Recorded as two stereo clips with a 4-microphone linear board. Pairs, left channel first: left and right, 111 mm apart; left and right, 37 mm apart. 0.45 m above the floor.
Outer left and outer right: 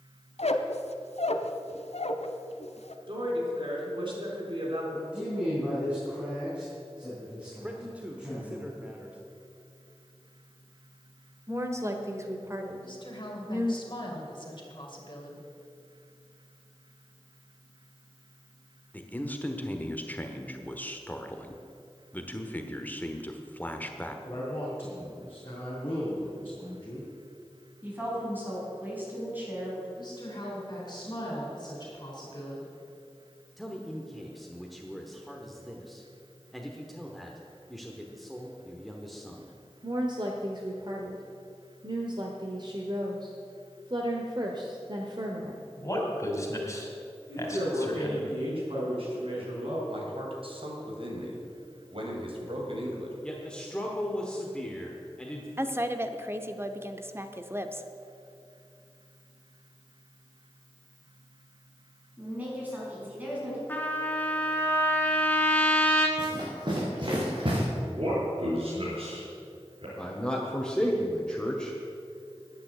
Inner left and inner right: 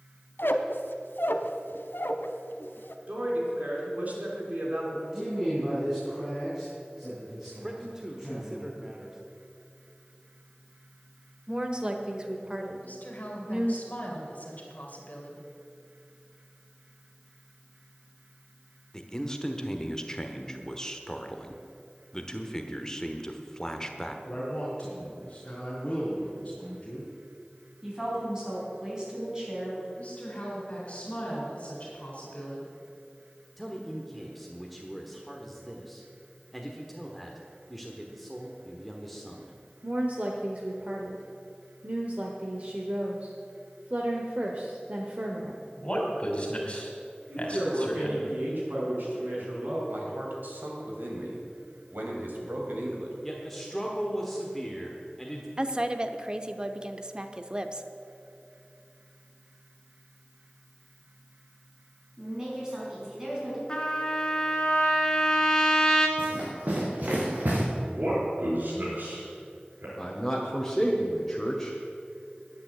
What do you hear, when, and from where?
0.4 s a squeak: 85° left, 0.8 m
3.1 s a woman speaking: 55° right (ahead or behind), 4 m
4.9 s a man speaking: 10° right (ahead or behind), 4 m
7.6 s a man speaking: 15° right (ahead or behind), 1.1 m
11.5 s a woman speaking: 25° right (ahead or behind), 1.3 m
12.8 s a woman speaking: 45° left (ahead or behind), 2.5 m
18.9 s a man speaking: 15° left (ahead or behind), 1.2 m
24.2 s a man speaking: 20° left (ahead or behind), 2.5 m
27.8 s a woman speaking: 15° right (ahead or behind), 4.5 m
30.0 s a woman speaking: 35° left (ahead or behind), 3.5 m
33.6 s a man speaking: centre (ahead or behind), 1.3 m
39.8 s a woman speaking: 45° right (ahead or behind), 1.2 m
45.8 s a man speaking: 30° left (ahead or behind), 2.5 m
47.3 s a woman speaking: 60° right (ahead or behind), 5.5 m
49.9 s a man speaking: 60° right (ahead or behind), 2.5 m
53.2 s a man speaking: 10° left (ahead or behind), 1.4 m
55.6 s a woman speaking: 25° right (ahead or behind), 0.7 m
62.2 s a woman speaking: 15° right (ahead or behind), 5 m
63.7 s a trumpet: 20° left (ahead or behind), 2 m
66.2 s running footsteps: 40° right (ahead or behind), 4.5 m; by 67.7 s 55° right (ahead or behind), 4 m
67.9 s a man speaking: 60° right (ahead or behind), 5 m
70.0 s a man speaking: 10° left (ahead or behind), 1.5 m